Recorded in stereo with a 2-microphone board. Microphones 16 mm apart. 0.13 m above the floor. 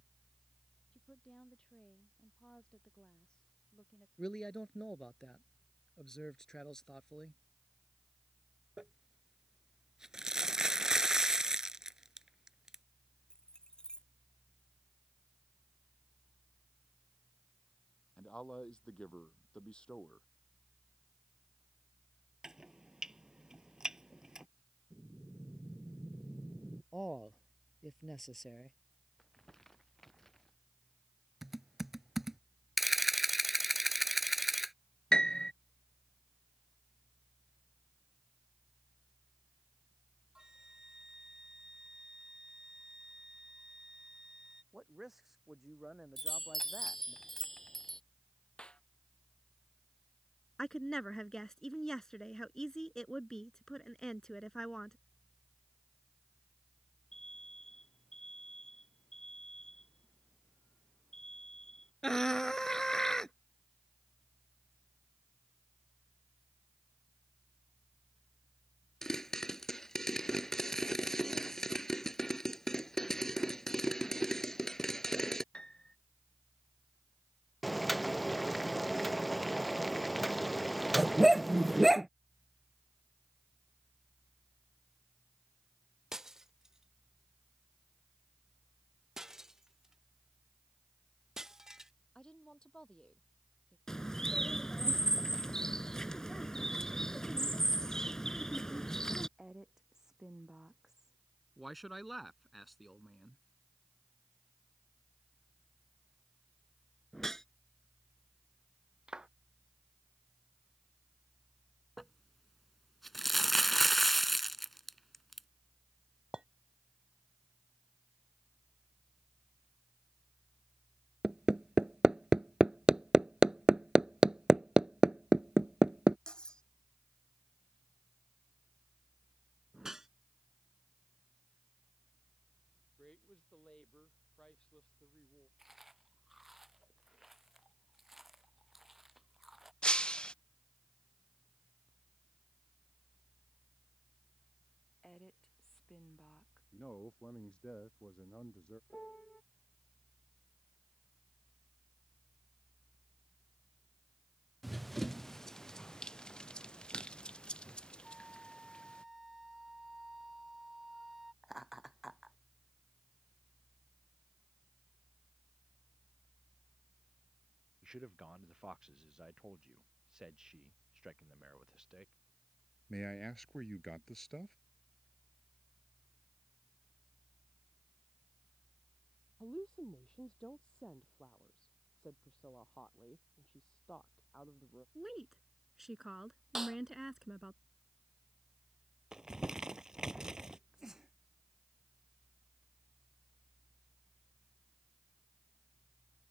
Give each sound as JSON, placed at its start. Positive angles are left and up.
{"t": 0.9, "sound": "a woman speaking", "side_deg": 55}
{"t": 4.2, "sound": "a man speaking", "side_deg": 40}
{"t": 8.8, "sound": "crumpling", "side_deg": -35}
{"t": 13.3, "sound": "keys jangling", "side_deg": 60}
{"t": 18.2, "sound": "a man speaking", "side_deg": 70}
{"t": 22.4, "sound": "chopping", "side_deg": -35}
{"t": 24.9, "sound": "breathing", "side_deg": 50}
{"t": 26.9, "sound": "a man speaking", "side_deg": 20}
{"t": 29.2, "sound": "crumpling", "side_deg": 25}
{"t": 31.4, "sound": "typing on a keyboard", "side_deg": -10}
{"t": 32.8, "sound": "a camera shutter", "side_deg": -5}
{"t": 35.1, "sound": "a piano", "side_deg": 60}
{"t": 40.4, "sound": "a flute", "side_deg": -40}
{"t": 44.7, "sound": "a man speaking", "side_deg": -10}
{"t": 46.2, "sound": "a chime", "side_deg": 15}
{"t": 48.6, "sound": "a snare drum", "side_deg": 85}
{"t": 50.6, "sound": "a woman speaking", "side_deg": 35}
{"t": 57.1, "sound": "an alarm", "side_deg": 55}
{"t": 62.0, "sound": "a scream", "side_deg": 30}
{"t": 69.0, "sound": "a pop", "side_deg": 35}
{"t": 75.5, "sound": "a piano", "side_deg": 65}
{"t": 77.6, "sound": "boiling", "side_deg": 5}
{"t": 81.0, "sound": "a dog barking", "side_deg": -10}
{"t": 86.1, "sound": "breaking glass", "side_deg": -25}
{"t": 92.2, "sound": "a woman speaking", "side_deg": 65}
{"t": 93.9, "sound": "a bird", "side_deg": 35}
{"t": 99.4, "sound": "a woman speaking", "side_deg": -30}
{"t": 101.6, "sound": "a man speaking", "side_deg": 5}
{"t": 107.1, "sound": "a whoosh", "side_deg": 25}
{"t": 109.1, "sound": "a clap", "side_deg": -55}
{"t": 112.0, "sound": "crumpling", "side_deg": 5}
{"t": 116.3, "sound": "a clink", "side_deg": -55}
{"t": 121.2, "sound": "hammering", "side_deg": -55}
{"t": 126.3, "sound": "cutlery clinking", "side_deg": 65}
{"t": 129.7, "sound": "a whoosh", "side_deg": -30}
{"t": 133.0, "sound": "a woman speaking", "side_deg": 70}
{"t": 135.6, "sound": "chewing", "side_deg": -10}
{"t": 139.8, "sound": "breaking glass", "side_deg": 80}
{"t": 145.0, "sound": "a woman speaking", "side_deg": 35}
{"t": 146.7, "sound": "a man speaking", "side_deg": 75}
{"t": 148.9, "sound": "a piano", "side_deg": 65}
{"t": 154.6, "sound": "running footsteps", "side_deg": 5}
{"t": 158.0, "sound": "a flute", "side_deg": 10}
{"t": 161.4, "sound": "laughter", "side_deg": -5}
{"t": 167.8, "sound": "a man speaking", "side_deg": -35}
{"t": 172.9, "sound": "a man speaking", "side_deg": 20}
{"t": 179.4, "sound": "a woman speaking", "side_deg": 60}
{"t": 184.9, "sound": "a woman speaking", "side_deg": -15}
{"t": 186.6, "sound": "a snare drum", "side_deg": -20}
{"t": 189.1, "sound": "crumpling", "side_deg": -40}
{"t": 190.5, "sound": "a sneeze", "side_deg": -25}